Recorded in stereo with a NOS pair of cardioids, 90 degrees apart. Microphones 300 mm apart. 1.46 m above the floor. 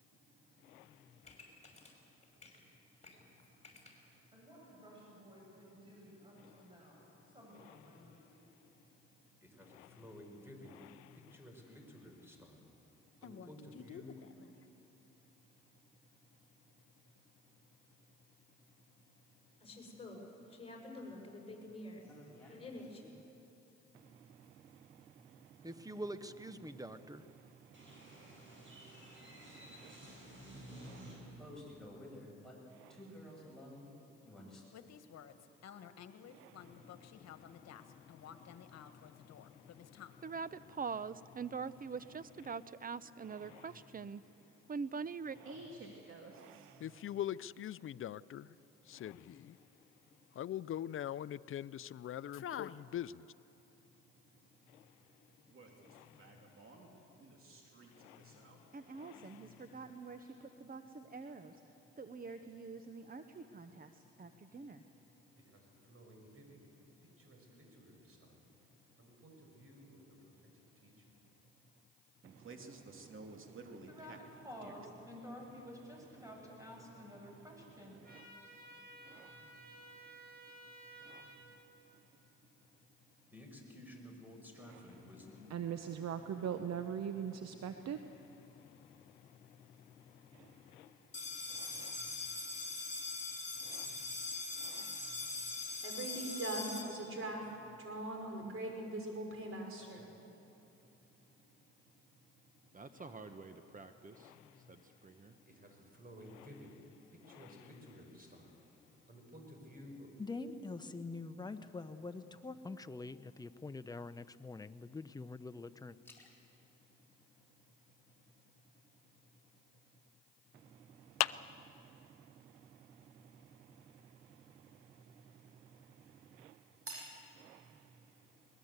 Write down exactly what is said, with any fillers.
And what did Russian boys really do up till now? Something unusual. It has a flowing, vivid, picturesque literary style. And what did you do with it? As she spoke, she happened to look at a big mirror. In it, she... If you will excuse me, Doctor. Supposed to go with her, but two girls alone, you understand. With these words, Eleanor angrily flung the book she held on the desk and walked down the aisle towards the door. But Miss Thompson... The rabbit paused, and Dorothy was just about to ask another question when Bunny Rick... Ancient ghosts. If you will excuse me, Doctor, said he. I will go now and attend to some rather Try. important business. Worthless vagabond in the streets of the South. And Allison has forgotten where she put the box of arrows that we are to use in the archery contest after dinner. It has a flowing, vivid, picturesque literary style and the point of view of a prophetic teacher. In places, the snow was literally packed with deer. And Dorothy was just about to ask another question. The execution of Lord Stratford was... And Missus Rockerbilt never even suspected? Everything done was a draft drawn on the great invisible paymaster. That's a hard way to practice, said Springer. It has a flowing, vivid, picturesque literary style and the point of view of... Dame Ilse knew right well what a tor... Punctually, at the appointed hour next morning, the good-humored little attorney...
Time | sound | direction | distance
1.2 | a pop | 25° left | 5.5 m
4.3 | a woman speaking | 15° right | 7.5 m
9.4 | a man speaking | 10° right | 5.5 m
13.2 | a woman speaking | 50° left | 1.6 m
19.6 | a woman speaking | 20° left | 7 m
22.0 | a man speaking | 10° left | 5 m
25.6 | a man speaking | 15° right | 1.1 m
27.7 | a bird | 45° right | 9 m
31.2 | a man speaking | straight ahead | 9 m
34.7 | a woman speaking | 65° left | 1.7 m
40.2 | a woman speaking | 30° right | 0.7 m
45.5 | a woman speaking | 45° right | 2.5 m
46.8 | a man speaking | 50° left | 0.5 m
52.3 | a woman speaking | 50° left | 0.8 m
55.5 | a man speaking | 50° right | 3 m
58.7 | a woman speaking | 30° right | 1.1 m
65.4 | a man speaking | 50° right | 6 m
72.2 | a man speaking | 45° right | 2.5 m
73.9 | a woman speaking | 10° right | 7.5 m
78.0 | a trumpet | 35° right | 9 m
83.3 | a man speaking | 5° right | 5.5 m
85.5 | a woman speaking | 65° right | 0.9 m
91.1 | a bell | 25° left | 6 m
95.8 | a woman speaking | 50° right | 5.5 m
102.7 | a man speaking | 30° right | 1.0 m
105.5 | a man speaking | 30° right | 5.5 m
110.2 | a woman speaking | 15° left | 1.5 m
112.6 | a man speaking | 15° left | 0.7 m
116.0 | a splash | 10° left | 4.5 m
121.2 | a clap | 65° left | 0.6 m
126.9 | breaking glass | 55° right | 6 m